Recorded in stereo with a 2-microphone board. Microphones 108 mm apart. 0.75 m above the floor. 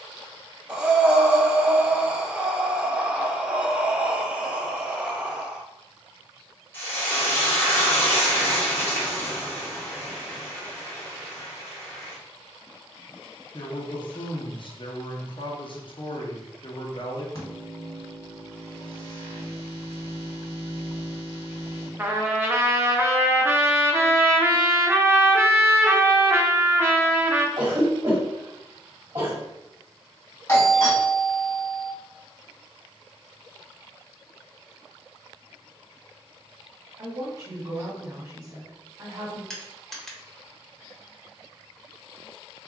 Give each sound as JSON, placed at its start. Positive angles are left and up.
{"t": 0.7, "sound": "breathing", "side_deg": -10, "distance_m": 0.5}
{"t": 6.7, "sound": "frying", "side_deg": 20, "distance_m": 0.9}
{"t": 13.5, "sound": "a man speaking", "side_deg": 50, "distance_m": 0.8}
{"t": 17.4, "sound": "a microwave", "side_deg": 45, "distance_m": 1.6}
{"t": 22.0, "sound": "a trumpet", "side_deg": -20, "distance_m": 0.5}
{"t": 27.6, "sound": "a cough", "side_deg": -35, "distance_m": 1.0}
{"t": 30.5, "sound": "a doorbell", "side_deg": 25, "distance_m": 1.7}
{"t": 37.0, "sound": "a woman speaking", "side_deg": -30, "distance_m": 1.3}
{"t": 39.5, "sound": "crushing", "side_deg": 5, "distance_m": 0.9}